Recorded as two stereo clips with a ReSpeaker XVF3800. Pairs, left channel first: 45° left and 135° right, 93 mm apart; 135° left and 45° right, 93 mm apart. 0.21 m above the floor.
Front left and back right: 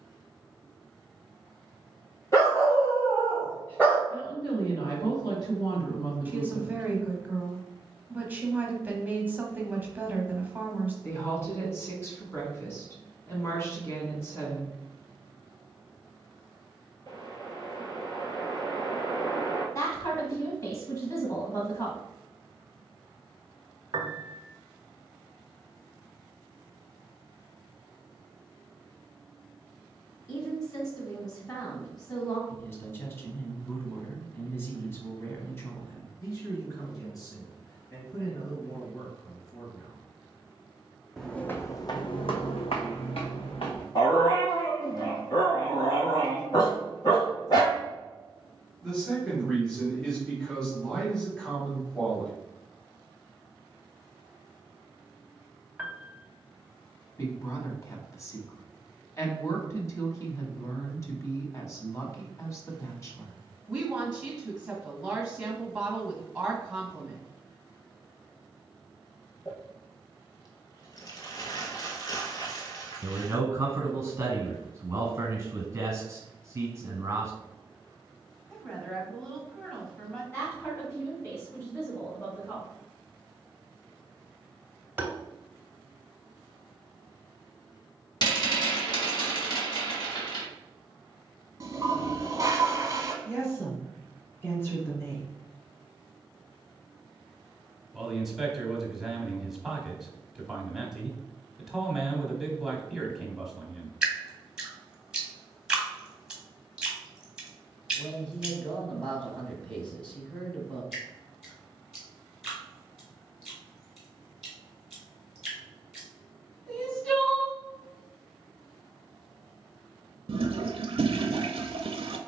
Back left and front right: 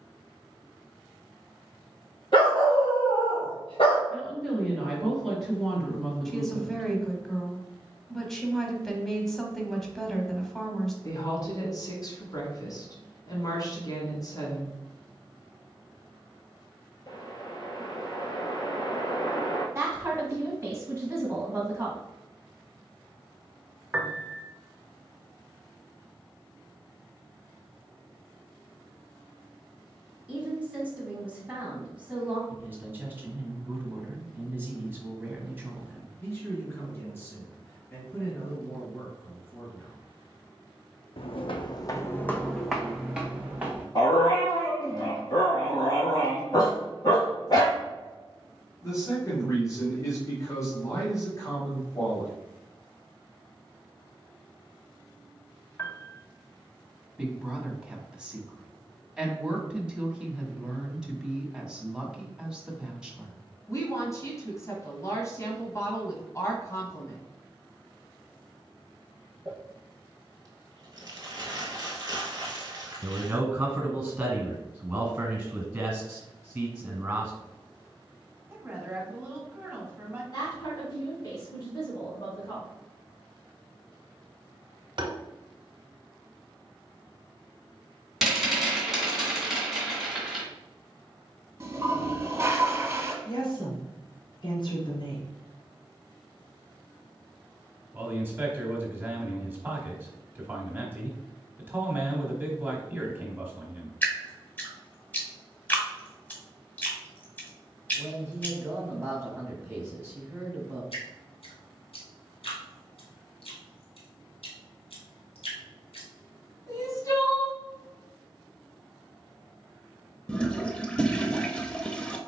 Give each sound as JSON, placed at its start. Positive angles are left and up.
{"t": 2.3, "sound": "a dog barking", "azimuth_deg": 105, "distance_m": 2.5}
{"t": 4.1, "sound": "a woman speaking", "azimuth_deg": 45, "distance_m": 1.9}
{"t": 6.2, "sound": "a woman speaking", "azimuth_deg": -145, "distance_m": 1.0}
{"t": 11.0, "sound": "a woman speaking", "azimuth_deg": 100, "distance_m": 1.8}
{"t": 17.1, "sound": "a whoosh", "azimuth_deg": 95, "distance_m": 1.1}
{"t": 19.8, "sound": "a woman speaking", "azimuth_deg": 10, "distance_m": 1.9}
{"t": 23.9, "sound": "a piano", "azimuth_deg": -115, "distance_m": 0.6}
{"t": 30.3, "sound": "a woman speaking", "azimuth_deg": 25, "distance_m": 1.3}
{"t": 32.5, "sound": "a man speaking", "azimuth_deg": 5, "distance_m": 1.4}
{"t": 36.2, "sound": "a man speaking", "azimuth_deg": 80, "distance_m": 2.0}
{"t": 41.2, "sound": "footsteps", "azimuth_deg": 130, "distance_m": 0.7}
{"t": 44.0, "sound": "a dog barking", "azimuth_deg": 90, "distance_m": 2.5}
{"t": 48.8, "sound": "a man speaking", "azimuth_deg": 120, "distance_m": 1.4}
{"t": 55.8, "sound": "a piano", "azimuth_deg": 170, "distance_m": 0.6}
{"t": 57.2, "sound": "a woman speaking", "azimuth_deg": 30, "distance_m": 1.1}
{"t": 63.7, "sound": "a woman speaking", "azimuth_deg": 150, "distance_m": 1.7}
{"t": 69.5, "sound": "crumpling", "azimuth_deg": 5, "distance_m": 1.6}
{"t": 73.0, "sound": "a man speaking", "azimuth_deg": -100, "distance_m": 1.5}
{"t": 78.5, "sound": "a woman speaking", "azimuth_deg": -30, "distance_m": 1.7}
{"t": 80.3, "sound": "a woman speaking", "azimuth_deg": 105, "distance_m": 2.5}
{"t": 85.0, "sound": "tapping", "azimuth_deg": -70, "distance_m": 0.8}
{"t": 88.2, "sound": "a rattle", "azimuth_deg": 45, "distance_m": 2.0}
{"t": 91.6, "sound": "a toilet flushing", "azimuth_deg": -95, "distance_m": 1.2}
{"t": 93.2, "sound": "a woman speaking", "azimuth_deg": 110, "distance_m": 2.5}
{"t": 97.9, "sound": "a man speaking", "azimuth_deg": -55, "distance_m": 1.1}
{"t": 104.0, "sound": "dripping", "azimuth_deg": 160, "distance_m": 1.4}
{"t": 108.0, "sound": "a man speaking", "azimuth_deg": -20, "distance_m": 1.7}
{"t": 110.9, "sound": "dripping", "azimuth_deg": 130, "distance_m": 2.5}
{"t": 116.7, "sound": "crying", "azimuth_deg": 120, "distance_m": 1.3}
{"t": 120.3, "sound": "a toilet flushing", "azimuth_deg": -145, "distance_m": 0.6}